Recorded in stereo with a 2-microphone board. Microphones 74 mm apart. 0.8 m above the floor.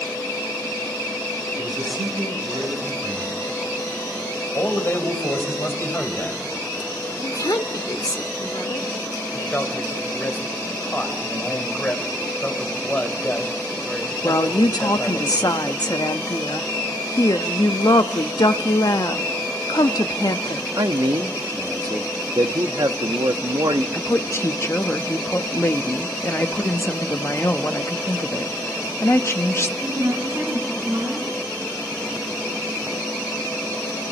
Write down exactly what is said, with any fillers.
It was a simple word of command. All available forces must be hurried at. You can't believe something, brother. He felt his wrist hot in an iron grip, felt the blood gush. Well, you talk and decide, said Anthea. Here, you lovely ducky lamb. Come to Panther. I mean, that he'd have been worth more. I put teacher where he put lady, and I put in something of my own when I could think of it. And I changed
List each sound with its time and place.
1.6 s a man speaking: 65° right (ahead or behind), 6 m
4.5 s a man speaking: 35° left (ahead or behind), 4 m
7.2 s a woman speaking: 60° left (ahead or behind), 2.0 m
9.3 s a man speaking: 25° left (ahead or behind), 3.5 m
14.2 s a woman speaking: 60° left (ahead or behind), 0.8 m
20.8 s a man speaking: 60° right (ahead or behind), 1.0 m
23.9 s a woman speaking: 40° left (ahead or behind), 0.9 m
29.8 s a woman speaking: 45° right (ahead or behind), 10 m